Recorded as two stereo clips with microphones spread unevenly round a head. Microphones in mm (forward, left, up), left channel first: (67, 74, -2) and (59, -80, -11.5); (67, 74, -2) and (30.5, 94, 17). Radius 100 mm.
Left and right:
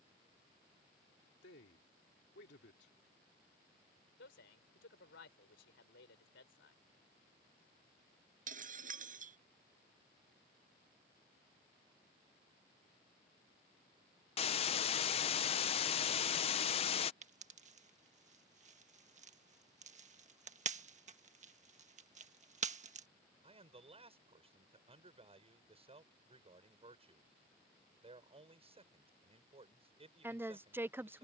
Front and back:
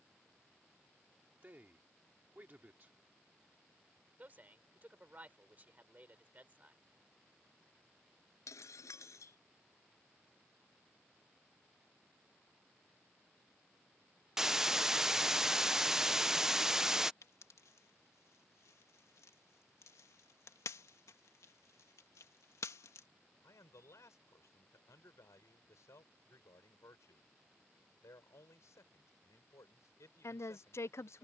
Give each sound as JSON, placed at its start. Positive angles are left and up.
{"t": 1.4, "sound": "a man speaking", "azimuth_deg": 115}
{"t": 4.2, "sound": "a man speaking", "azimuth_deg": 110}
{"t": 8.5, "sound": "breaking glass", "azimuth_deg": -60}
{"t": 14.4, "sound": "a hiss", "azimuth_deg": 110}
{"t": 17.2, "sound": "a pop", "azimuth_deg": -60}
{"t": 23.4, "sound": "a man speaking", "azimuth_deg": -40}
{"t": 30.2, "sound": "a woman speaking", "azimuth_deg": -15}